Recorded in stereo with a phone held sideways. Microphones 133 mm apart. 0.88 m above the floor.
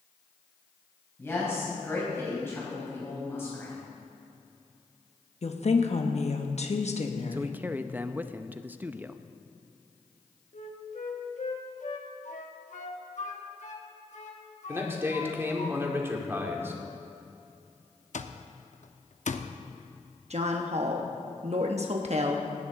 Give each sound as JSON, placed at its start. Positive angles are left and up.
{"t": 1.2, "sound": "a woman speaking", "side_deg": 20, "distance_m": 4.5}
{"t": 5.4, "sound": "a woman speaking", "side_deg": 55, "distance_m": 1.1}
{"t": 7.3, "sound": "a man speaking", "side_deg": -15, "distance_m": 0.5}
{"t": 10.5, "sound": "a flute", "side_deg": 65, "distance_m": 1.4}
{"t": 14.7, "sound": "a man speaking", "side_deg": -20, "distance_m": 1.9}
{"t": 18.1, "sound": "an alarm clock", "side_deg": 65, "distance_m": 0.6}
{"t": 20.3, "sound": "a woman speaking", "side_deg": -55, "distance_m": 0.9}